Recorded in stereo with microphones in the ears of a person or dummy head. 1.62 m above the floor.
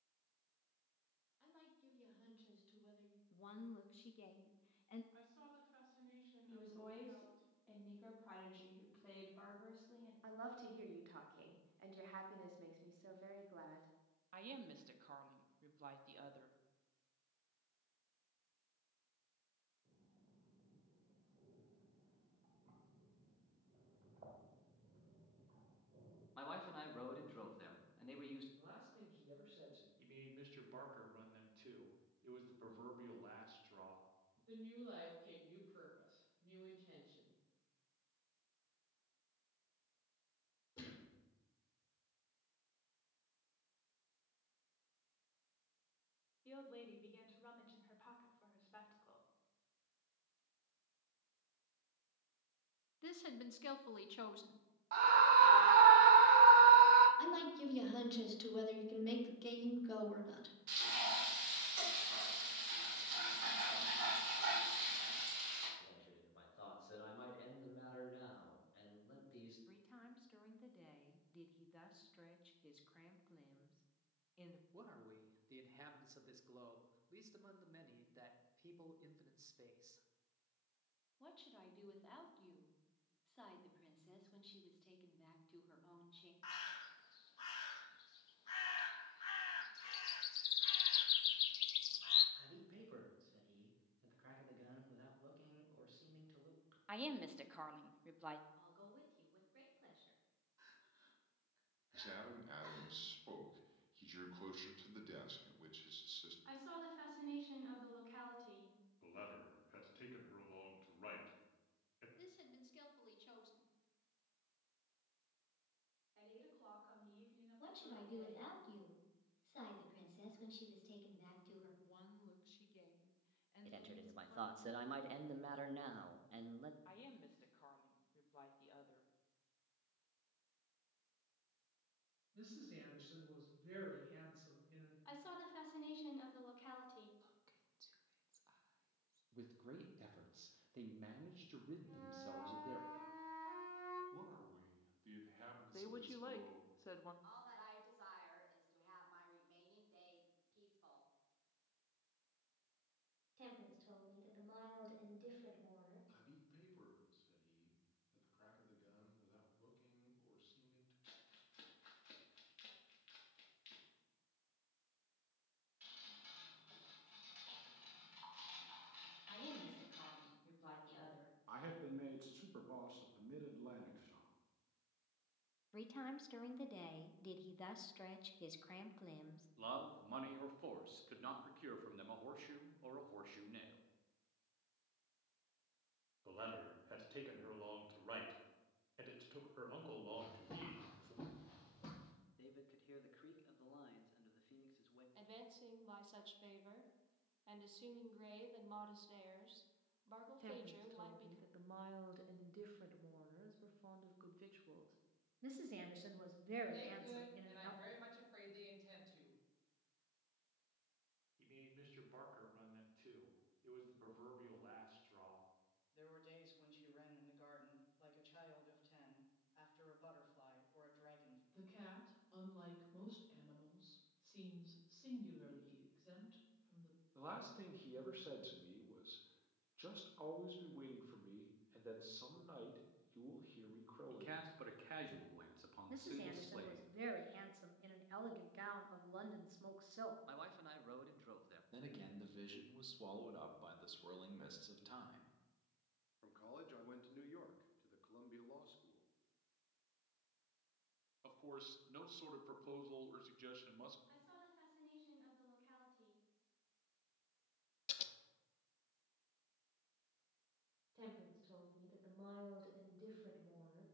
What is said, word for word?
I like give you a hunch as to whether you one look she gave, and He was always a Negro prodigy who played barbarously and I love to hear you talking, and your happiness makes me so very glad. "I am, Mister Carling," replied the other. My wife and I rode and drove them, and they were used The last thing he ever said to me, He made Mister Barker run them too. It was the proverbial last straw. The new life gave new purpose, new intention. The old lady began to rummage in her pocket for her spectacle. This had been skillfully chosen. I might give you a hunch as to whether you can make the game go or not. Lectured into my thoughts that I might end the matter now, and let these Three times during the day did he thus stretch his cramped limbs in the What are we, the inhabitants of this globe, least among the many that people infinite space? What should I do without you? Sighed the princess when she was taken back to her own chamber. I'd eat paper, said he, at the crack of the gun, without looking or seeming to look. "I am, Mister Carling," replied I'll go with you with great pleasure. As Adam Adams spoke, he drew closer to the desk at which his assistant. I saw the fascination of the locality. The letter had taken her along to write. This had been skillfully chosen. At eight o'clock on the evening of What should I do without you? Sighed the princess when she was taken back to her one look she gave, and It entered into my thoughts that I might end the matter now, and let "I am, Mister Carling," replied the other. Missus Anderson was very handsome in I saw the fascination of the locality. Look into its eyes. With great efforts, they managed to rid themselves of their What are we, the inhabitants Say of what this you like, globe? said one. All that I desire is to have my remaining days peaceful. Temperance told me that the mild and indifferent Warner I'd eat paper, said he, at the crack of the gun, without looking or seeming to. "I am, Mister Carling," replied the other. I had been made super boss of the Mid-Atlantic zone. Three times during the day did he thus stretch his cramped limbs. Love, money, or force could not procure from them a horseshoe or a horseshoe nail. The letter had taken her long to write, and it took her uncle long to read. David could hear the creak of the lines under the phoenix's weight. Advancing by such favor, and assuming grave and modest airs, Barkilphedro might be that the mild and indifferent Warners were fond of good victuals. Missus Anderson was very They handsome could, in an and I'm very much afraid they intend to. He made Mister Barker run them too. It was the proverbial last straw. There were days when she ran in the garden, like a child of ten, after a butterfly or a dragon. The cat, unlike most animals, seems singularly exempt from the The last thing he ever said to me was, just always be waiting for me, and then some night you will hear me crowing. He cast but a casual glance upon the Missus Anderson was very handsome in an elegant gown of London smoke silk. My wife and I rode and drove them. Then again the vision was swallowed up by the swirling mists of time. From college, I went to New York, to the Columbia Law School. Of course, no sort of proposal or suggestion must. I saw the fascination of the locality. Temperance told me that the mild and indifferent Warner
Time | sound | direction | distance
1.4 | a woman speaking | 5° left (ahead or behind) | 2.5 m
3.3 | a woman speaking | 35° left (ahead or behind) | 0.5 m
5.1 | a woman speaking | 85° right | 2 m
6.5 | a woman speaking | 5° left (ahead or behind) | 1.7 m
10.2 | a woman speaking | 70° right (ahead or behind) | 1.0 m
14.3 | a woman speaking | 45° right (ahead or behind) | 0.7 m
19.9 | breathing | 45° right (ahead or behind) | 2 m
26.4 | a man speaking | 5° left (ahead or behind) | 1.0 m
28.6 | a man speaking | 50° right (ahead or behind) | 1.7 m
30.0 | a man speaking | 55° right (ahead or behind) | 1.5 m
34.4 | a woman speaking | 65° right (ahead or behind) | 2.5 m
40.8 | a thud | 35° left (ahead or behind) | 3 m
46.5 | a woman speaking | 5° left (ahead or behind) | 1.4 m
53.0 | a woman speaking | 70° left (ahead or behind) | 0.5 m
54.9 | a scream | 55° right (ahead or behind) | 0.7 m
57.2 | a woman speaking | 25° left (ahead or behind) | 1.9 m
60.7 | frying | 70° right (ahead or behind) | 3 m
65.8 | a man speaking | 70° left (ahead or behind) | 3 m
69.7 | a woman speaking | 5° right (ahead or behind) | 0.8 m
74.7 | a man speaking | 10° right (ahead or behind) | 0.9 m
81.2 | a woman speaking | centre (ahead or behind) | 1.1 m
86.4 | a bird | 40° left (ahead or behind) | 0.6 m
92.3 | a man speaking | 80° right | 1.9 m
96.9 | a woman speaking | centre (ahead or behind) | 0.6 m
98.6 | a woman speaking | 65° right (ahead or behind) | 1.5 m
100.6 | crying | 15° right (ahead or behind) | 1.7 m
101.9 | a man speaking | 25° right (ahead or behind) | 1.2 m
106.5 | a woman speaking | 80° right | 2.0 m
109.0 | a man speaking | 50° left (ahead or behind) | 1.6 m
112.2 | a woman speaking | 70° left (ahead or behind) | 1.2 m
116.2 | a woman speaking | 75° right (ahead or behind) | 3 m
117.6 | a woman speaking | 70° left (ahead or behind) | 2.5 m
121.8 | a woman speaking | 65° left (ahead or behind) | 1.0 m
123.7 | a man speaking | 45° right (ahead or behind) | 0.5 m
126.8 | a woman speaking | 25° left (ahead or behind) | 0.5 m
132.3 | a woman speaking | 60° right (ahead or behind) | 3 m
135.1 | a woman speaking | 35° left (ahead or behind) | 1.9 m
137.2 | whispering | 15° right (ahead or behind) | 0.9 m
139.3 | a man speaking | 35° right (ahead or behind) | 0.7 m
141.8 | a flute | 15° right (ahead or behind) | 2 m
144.1 | a man speaking | 35° right (ahead or behind) | 1.1 m
145.7 | a woman speaking | 15° left (ahead or behind) | 0.5 m
147.2 | a woman speaking | 75° right (ahead or behind) | 1.7 m
153.4 | a woman speaking | 45° right (ahead or behind) | 3.5 m
156.1 | a man speaking | 55° left (ahead or behind) | 4 m
161.0 | crumpling | 40° left (ahead or behind) | 1.4 m
165.8 | dripping | 15° right (ahead or behind) | 2.0 m
169.3 | a woman speaking | 65° left (ahead or behind) | 3.5 m
171.5 | a man speaking | 55° right (ahead or behind) | 0.7 m
175.7 | a woman speaking | 25° left (ahead or behind) | 0.8 m
179.6 | a man speaking | 55° right (ahead or behind) | 0.8 m
186.2 | a man speaking | 30° right (ahead or behind) | 1.3 m
190.2 | footsteps | centre (ahead or behind) | 2.5 m
192.4 | a man speaking | 80° left | 0.9 m
195.2 | a woman speaking | 30° right (ahead or behind) | 1.0 m
200.4 | a woman speaking | 50° right (ahead or behind) | 0.7 m
205.4 | a woman speaking | 50° right (ahead or behind) | 0.6 m
206.7 | a woman speaking | 15° right (ahead or behind) | 3.5 m
211.4 | a man speaking | 55° right (ahead or behind) | 1.5 m
215.9 | a man speaking | 45° left (ahead or behind) | 3 m
221.5 | a woman speaking | 10° left (ahead or behind) | 2.5 m
227.2 | a man speaking | 5° right (ahead or behind) | 0.9 m
234.1 | a man speaking | 55° right (ahead or behind) | 0.8 m
235.9 | a woman speaking | 70° right (ahead or behind) | 0.7 m
240.3 | a man speaking | 65° right (ahead or behind) | 0.6 m
241.7 | a man speaking | 25° right (ahead or behind) | 0.9 m
246.2 | a man speaking | 50° left (ahead or behind) | 0.7 m
251.2 | a man speaking | 45° right (ahead or behind) | 0.8 m
254.1 | a woman speaking | 70° right (ahead or behind) | 2.5 m
257.9 | scissors | 50° left (ahead or behind) | 0.5 m
260.9 | a woman speaking | 35° right (ahead or behind) | 1.5 m